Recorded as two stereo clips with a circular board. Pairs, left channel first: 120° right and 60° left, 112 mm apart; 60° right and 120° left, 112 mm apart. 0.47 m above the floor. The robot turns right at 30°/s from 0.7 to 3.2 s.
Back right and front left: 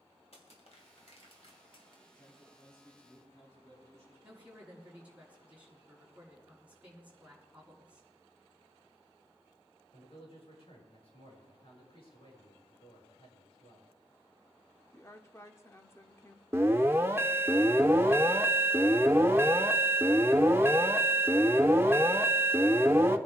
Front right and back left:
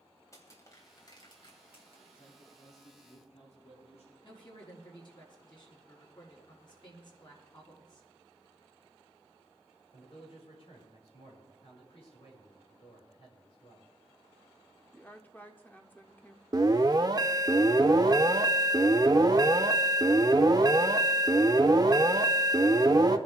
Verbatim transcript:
No fewer than thirty-two expeditions were recorded on this famous black obelisk. When the villagers returned the next morning, they found the priest awaiting them at the door of the headman's dwelling. The Archwags Hansen came from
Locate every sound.
0.3 s crushing: 120° right, 3 m; by 2.0 s 80° right, 3 m
2.0 s a man speaking: 95° right, 7.5 m; by 4.1 s 60° right, 7.5 m
4.2 s a woman speaking: 15° right, 5.5 m
9.9 s a man speaking: 90° right, 6.5 m
14.9 s a woman speaking: 105° right, 1.0 m
16.5 s an alarm: 110° left, 0.8 m